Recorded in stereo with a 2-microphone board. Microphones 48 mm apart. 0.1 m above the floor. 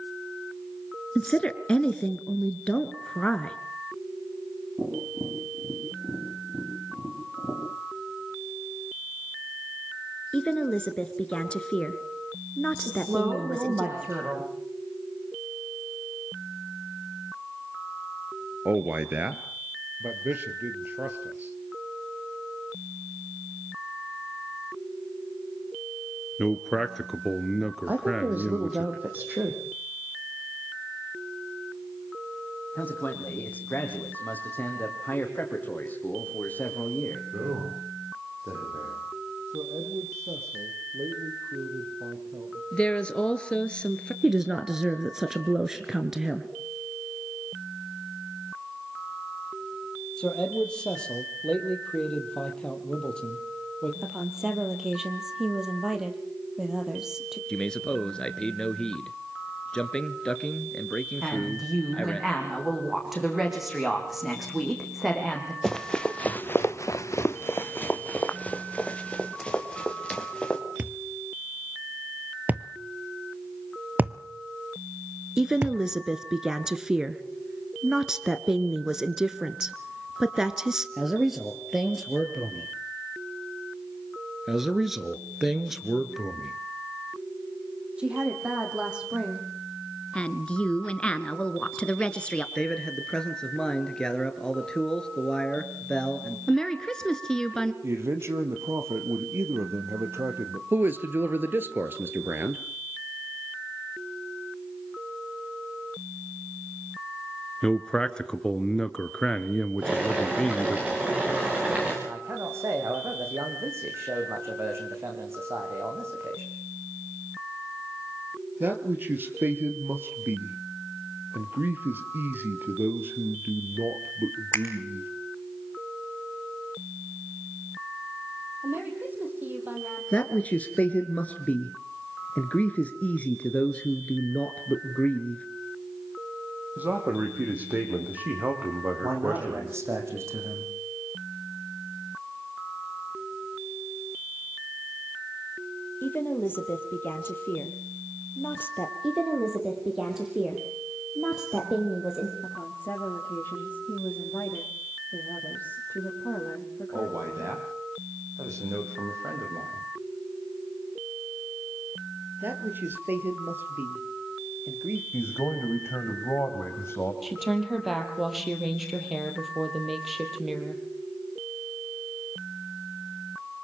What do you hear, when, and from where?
1.1 s a woman speaking: 20° left (ahead or behind), 1.4 m
4.8 s tapping: 20° right (ahead or behind), 8.5 m
10.3 s a woman speaking: 20° left (ahead or behind), 1.5 m
12.8 s a woman speaking: 35° right (ahead or behind), 7 m
18.6 s a man speaking: 35° right (ahead or behind), 1.4 m
20.0 s a man speaking: 40° right (ahead or behind), 2 m
26.4 s a man speaking: centre (ahead or behind), 1.3 m
27.9 s a woman speaking: 35° right (ahead or behind), 3.5 m
32.8 s a man speaking: 35° left (ahead or behind), 4.5 m
37.3 s a man speaking: 80° right, 10 m
39.5 s a man speaking: 70° right (ahead or behind), 4 m
42.7 s a woman speaking: 20° left (ahead or behind), 1.4 m
44.2 s a woman speaking: 10° right (ahead or behind), 1.2 m
50.2 s a man speaking: 20° left (ahead or behind), 3.5 m
54.0 s a woman speaking: 10° right (ahead or behind), 2.5 m
57.5 s a man speaking: 15° left (ahead or behind), 1.3 m
61.2 s a woman speaking: 5° right (ahead or behind), 6.5 m
65.6 s running footsteps: 10° left (ahead or behind), 1.3 m; by 70.6 s 20° left (ahead or behind), 4 m
70.8 s a thud: 35° right (ahead or behind), 1.0 m
75.4 s a woman speaking: 10° right (ahead or behind), 1.2 m
81.0 s a man speaking: 5° right (ahead or behind), 2.5 m
84.5 s a man speaking: 5° right (ahead or behind), 1.8 m
88.0 s a woman speaking: 20° right (ahead or behind), 5 m
90.2 s a woman speaking: 20° left (ahead or behind), 1.1 m
92.5 s a man speaking: 15° left (ahead or behind), 2 m
96.5 s a woman speaking: 10° left (ahead or behind), 1.4 m
97.8 s a man speaking: 60° right (ahead or behind), 2 m
100.7 s a man speaking: 45° right (ahead or behind), 1.7 m
107.6 s a man speaking: 15° left (ahead or behind), 1.1 m
109.8 s boiling: 25° right (ahead or behind), 8 m
112.0 s a man speaking: 55° right (ahead or behind), 6 m
118.6 s a man speaking: 45° right (ahead or behind), 2 m
124.5 s a finger snap: 35° left (ahead or behind), 5 m
128.6 s a woman speaking: 40° right (ahead or behind), 4.5 m
130.1 s a man speaking: 30° left (ahead or behind), 1.5 m
136.8 s a man speaking: 35° right (ahead or behind), 5 m
139.0 s a man speaking: 60° right (ahead or behind), 5.5 m
146.0 s a woman speaking: 45° left (ahead or behind), 2.5 m
149.0 s a woman speaking: 10° right (ahead or behind), 3.5 m
152.4 s a woman speaking: 40° left (ahead or behind), 4 m
156.9 s a man speaking: 70° right (ahead or behind), 5.5 m
162.4 s a man speaking: 45° right (ahead or behind), 3 m
165.1 s a man speaking: 55° left (ahead or behind), 5.5 m
167.2 s a woman speaking: 5° right (ahead or behind), 3.5 m